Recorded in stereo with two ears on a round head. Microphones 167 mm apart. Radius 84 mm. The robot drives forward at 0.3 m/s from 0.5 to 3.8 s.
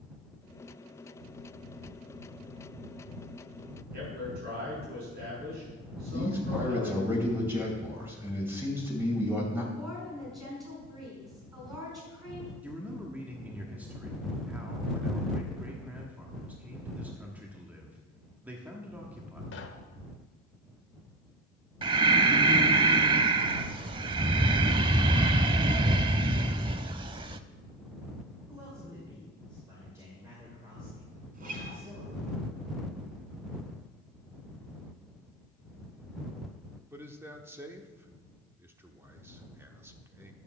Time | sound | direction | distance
3.9 | a man speaking | 55° right (ahead or behind) | 6 m
6.1 | a man speaking | 10° right (ahead or behind) | 2.5 m
9.7 | a woman speaking | 20° right (ahead or behind) | 5.5 m
12.6 | a man speaking | 10° right (ahead or behind) | 1.2 m
19.5 | knocking | 70° left (ahead or behind) | 1.1 m
21.8 | breathing | 25° right (ahead or behind) | 0.5 m
28.5 | a man speaking | 15° right (ahead or behind) | 2.5 m
31.3 | a guitar | 45° right (ahead or behind) | 2 m
36.9 | a man speaking | 15° right (ahead or behind) | 1.0 m